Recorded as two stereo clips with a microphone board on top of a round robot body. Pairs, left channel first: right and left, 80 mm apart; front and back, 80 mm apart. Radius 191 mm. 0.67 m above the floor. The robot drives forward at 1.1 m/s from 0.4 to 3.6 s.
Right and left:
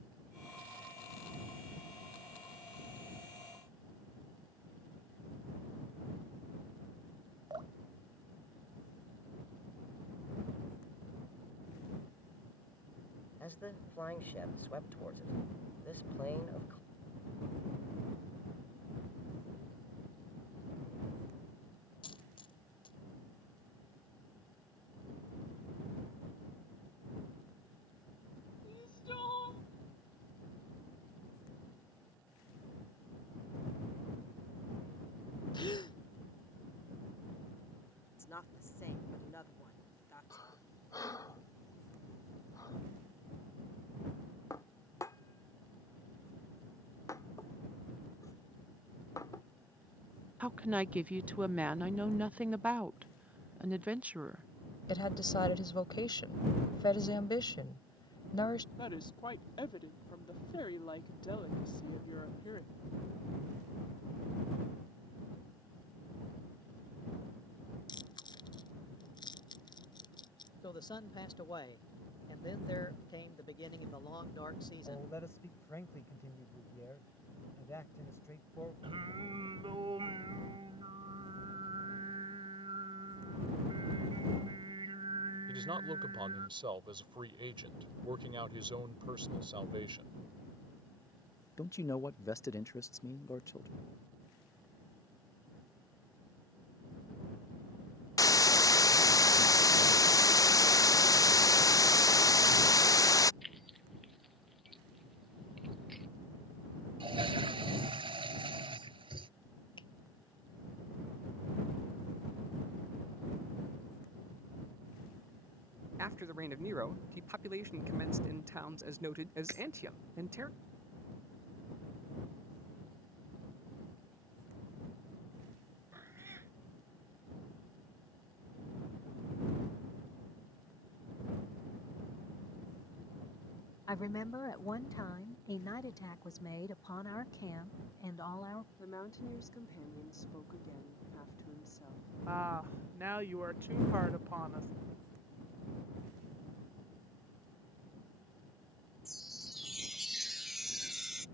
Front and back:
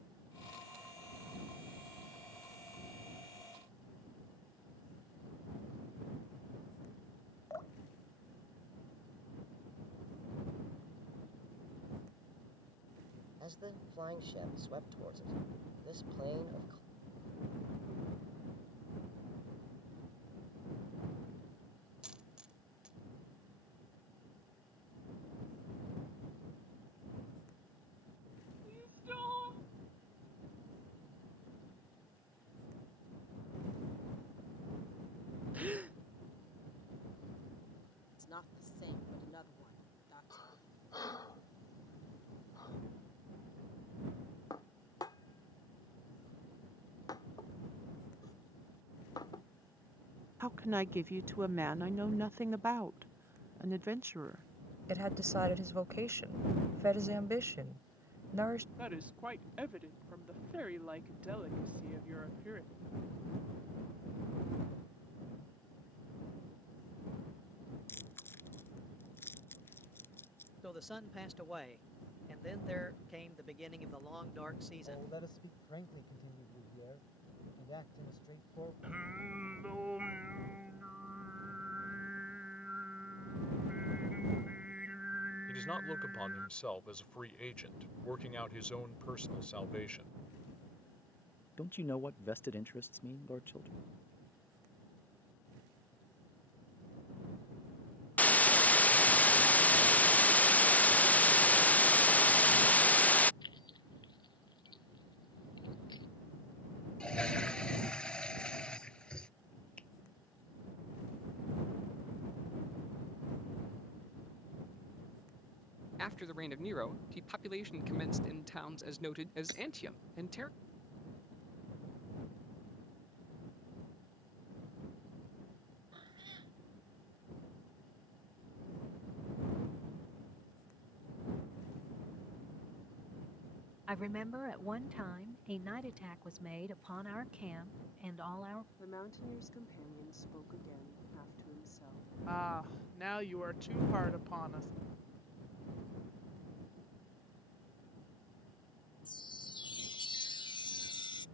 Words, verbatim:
As the flying ship swept towards it, this plane of It's not the same, but another one. That's all. How can I give you to a man I know nothing about? An adventurer. It had decided his vocation, fed his ambition, nourished... That is quite evident from the fairy-like delicacy of your appearance. So the sun passed away, and then there came the beginning of the long, dark season. Oh, let us speak frankly, continued Rouvière, and act in a straightforward... He does not look upon himself as a free agent, working out his own personal salvation. Don't you know what vested interests mean, Lord Children? After the reign of Nero, depopulation commenced in towns as noted as Antium and Ter... I remember at one time a night attack was made upon our camp and all our... The mountaineer's companion spoke again, half to himself. Ah, now you are too hard upon us.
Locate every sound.
7.5 s dripping: 55° left
13.4 s a man speaking: 160° right
22.0 s a dropped coin: 100° right
28.6 s crying: 110° right
35.5 s a gasp: 110° right
38.2 s a woman speaking: 35° right
40.3 s breathing: 45° right
44.5 s dishes clattering: 40° right
50.4 s a woman speaking: 145° left
54.9 s a woman speaking: 125° right
58.8 s a woman speaking: 105° right
67.9 s chewing: 65° right
70.6 s a man speaking: 95° right
74.8 s a man speaking: 35° right
78.8 s singing: 105° left
85.5 s a man speaking: 75° left
91.6 s a man speaking: 55° right
98.2 s a hiss: 65° right
103.4 s keys jangling: straight ahead
107.0 s a toilet flushing: 80° left
109.8 s a finger snap: 75° right
116.0 s a man speaking: 85° left
119.5 s breaking glass: 145° left
125.9 s a cat meowing: 150° left
133.9 s a woman speaking: 105° right
138.8 s a woman speaking: 50° right
142.3 s a woman speaking: 80° left
149.1 s a chime: straight ahead